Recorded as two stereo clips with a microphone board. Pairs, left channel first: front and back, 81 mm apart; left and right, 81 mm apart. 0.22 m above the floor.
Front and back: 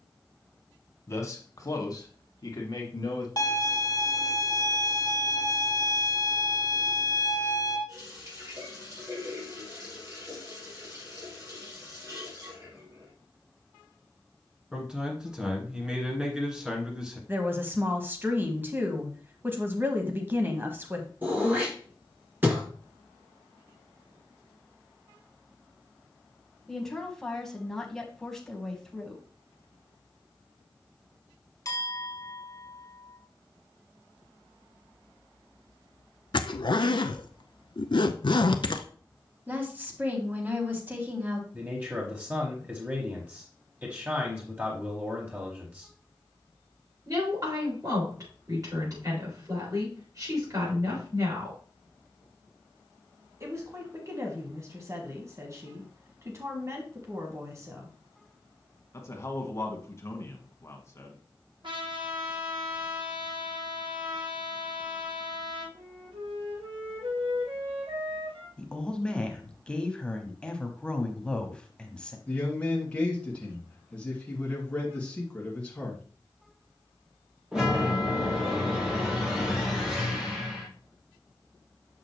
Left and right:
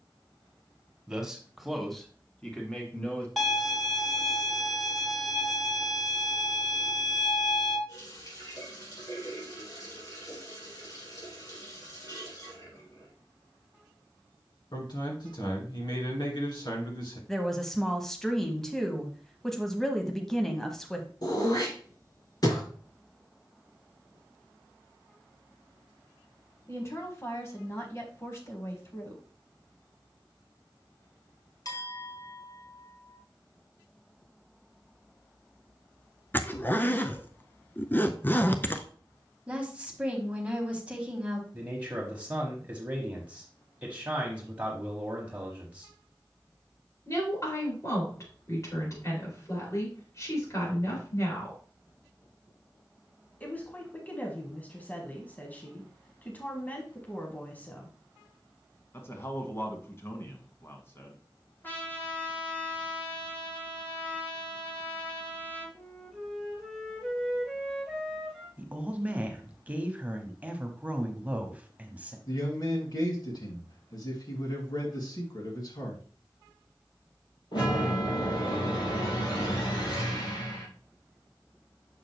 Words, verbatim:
Thus close, he could make no... From time to time, he made a negative sign with his hand. There was a small stream, too, which was really the beginning of swift... The internal fires had not yet forced their way through. Last spring, when I was taking out... The nature of the sun is radiance. It shines without will or intelligence. No, I won't, returned Enna flatly. She's got enough now. It was quite wicked of you, Mister Sedley, said she, to torment the poor boy so. That's a hell of a lot of plutonium, Blount said. The old man gave her an ever-growing loaf and said... The young man gazed at him as if he would have read the secret of his heart.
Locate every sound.
1.1 s a man speaking: 15° right, 1.3 m; by 3.3 s 20° left, 2.0 m
3.4 s a violin: straight ahead, 1.9 m
7.9 s a running tap: 130° left, 4 m
14.7 s a man speaking: 100° left, 2.5 m
17.3 s a woman speaking: 170° left, 1.0 m
21.2 s throat clearing: 115° left, 3.5 m
26.7 s a woman speaking: 80° left, 1.5 m
31.6 s a clink: 50° left, 2 m
36.3 s a zipper: 25° left, 0.5 m
39.5 s a woman speaking: 145° right, 1.4 m
41.5 s a man speaking: 140° right, 1.2 m
47.1 s a woman speaking: 135° left, 4.5 m
53.4 s a woman speaking: 150° left, 1.2 m
58.9 s a man speaking: 40° left, 1.5 m
61.6 s a trumpet: 155° left, 1.9 m
65.8 s a flute: 175° left, 1.8 m
68.6 s a woman speaking: 55° right, 1.0 m
72.3 s a man speaking: 75° left, 2 m
77.5 s a chime: 95° left, 3.5 m